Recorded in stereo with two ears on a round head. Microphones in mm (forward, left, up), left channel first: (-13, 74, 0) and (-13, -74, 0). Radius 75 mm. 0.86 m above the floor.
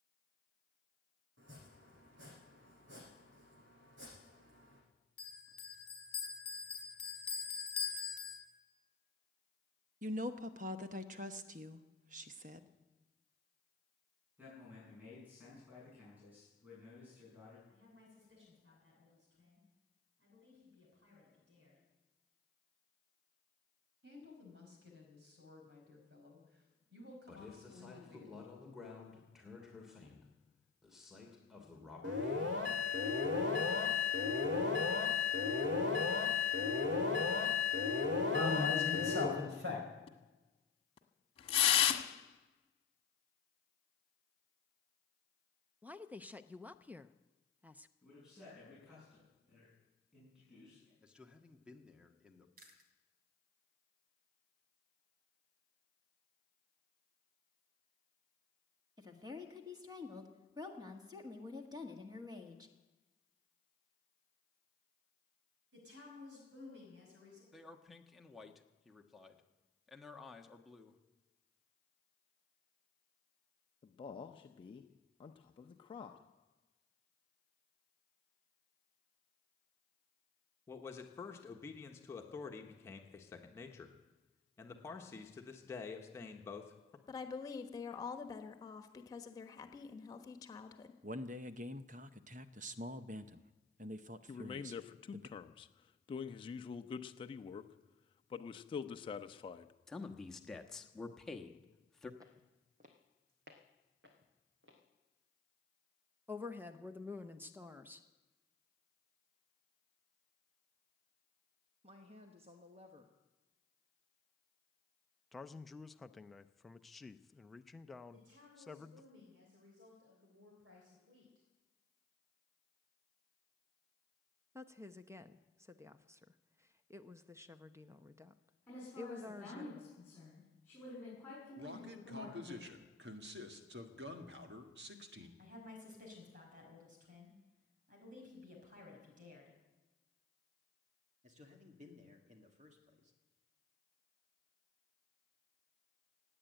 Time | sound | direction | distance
1.4 | chopping | 85° right | 7 m
5.2 | a bell | 30° left (ahead or behind) | 5 m
10.0 | a woman speaking | 50° right (ahead or behind) | 0.9 m
14.4 | a man speaking | 10° right (ahead or behind) | 7 m
17.7 | a woman speaking | 85° right | 8 m
24.0 | a woman speaking | 75° right (ahead or behind) | 5 m
27.3 | a man speaking | centre (ahead or behind) | 3 m
32.0 | an alarm | 75° right (ahead or behind) | 2.5 m
38.3 | a man speaking | 70° right (ahead or behind) | 5.5 m
40.1 | a splash | 35° left (ahead or behind) | 1.5 m
45.8 | a woman speaking | 10° right (ahead or behind) | 0.5 m
48.0 | a man speaking | 5° right (ahead or behind) | 6.5 m
51.0 | a man speaking | 5° right (ahead or behind) | 1.5 m
52.6 | chewing | 65° right (ahead or behind) | 2.5 m
59.0 | a woman speaking | 25° right (ahead or behind) | 1.6 m
65.7 | a woman speaking | 85° right | 6 m
67.5 | a man speaking | centre (ahead or behind) | 1.3 m
73.8 | a man speaking | 30° left (ahead or behind) | 0.8 m
80.7 | a man speaking | 15° left (ahead or behind) | 1.2 m
87.1 | a woman speaking | 20° left (ahead or behind) | 1.3 m
91.0 | a man speaking | 45° right (ahead or behind) | 0.7 m
94.3 | a man speaking | 30° left (ahead or behind) | 0.9 m
99.9 | a man speaking | centre (ahead or behind) | 1.1 m
102.2 | footsteps | 20° right (ahead or behind) | 1.7 m
106.3 | a woman speaking | 15° right (ahead or behind) | 0.8 m
111.8 | a woman speaking | 40° right (ahead or behind) | 1.0 m
115.3 | a man speaking | centre (ahead or behind) | 0.5 m
118.1 | a woman speaking | 75° right (ahead or behind) | 3 m
124.5 | a woman speaking | 15° right (ahead or behind) | 0.7 m
128.7 | a woman speaking | 15° left (ahead or behind) | 7 m
131.6 | a man speaking | 70° right (ahead or behind) | 1.7 m
135.4 | a woman speaking | 55° right (ahead or behind) | 5 m
141.2 | a man speaking | 45° right (ahead or behind) | 2 m